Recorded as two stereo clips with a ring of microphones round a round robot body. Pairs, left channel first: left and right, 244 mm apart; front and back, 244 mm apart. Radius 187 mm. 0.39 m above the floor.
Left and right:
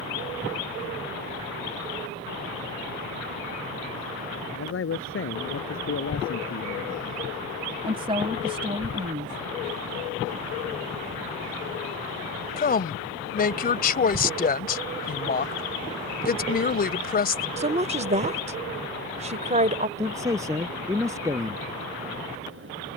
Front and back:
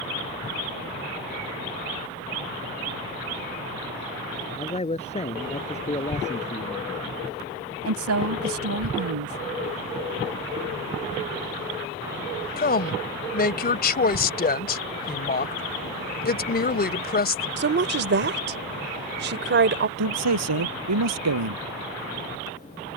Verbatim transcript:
As I was saying, let this be a lesson to you. And so the story ends. Come, make your choice, Dent, he mocked. It's merely to press the... So much as that? She cried up. Don't say so. We must go in.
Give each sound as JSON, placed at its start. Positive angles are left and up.
{"t": 4.5, "sound": "a man speaking", "azimuth_deg": 60}
{"t": 7.8, "sound": "a woman speaking", "azimuth_deg": -165}
{"t": 12.6, "sound": "a woman speaking", "azimuth_deg": 45}
{"t": 17.6, "sound": "a woman speaking", "azimuth_deg": -150}
{"t": 20.0, "sound": "a man speaking", "azimuth_deg": -170}